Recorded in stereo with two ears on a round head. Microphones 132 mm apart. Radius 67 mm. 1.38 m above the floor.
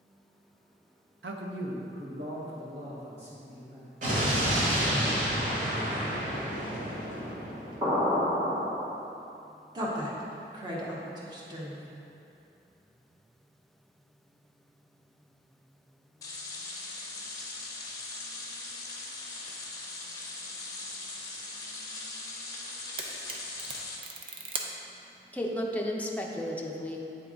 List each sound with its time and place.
1.2 s a man speaking: 80° right, 0.6 m; by 3.9 s 85° right, 4 m
4.0 s an explosion: 55° right (ahead or behind), 1.8 m
7.8 s an explosion: 30° right (ahead or behind), 1.4 m
9.8 s a woman speaking: 30° right (ahead or behind), 1.4 m
16.2 s frying: 25° left (ahead or behind), 0.9 m
23.0 s a camera shutter: 35° right (ahead or behind), 0.5 m
25.3 s a woman speaking: 10° left (ahead or behind), 0.6 m